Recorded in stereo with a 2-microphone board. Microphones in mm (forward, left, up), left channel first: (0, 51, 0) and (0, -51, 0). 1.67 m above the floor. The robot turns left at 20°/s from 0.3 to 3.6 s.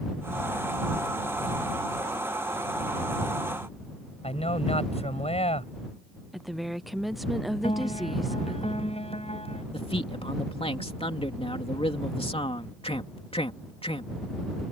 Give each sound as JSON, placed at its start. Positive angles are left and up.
{"t": 4.2, "sound": "a man speaking", "side_deg": 85}
{"t": 6.3, "sound": "a woman speaking", "side_deg": 0}
{"t": 7.6, "sound": "a piano", "side_deg": 75}
{"t": 9.7, "sound": "a man speaking", "side_deg": 65}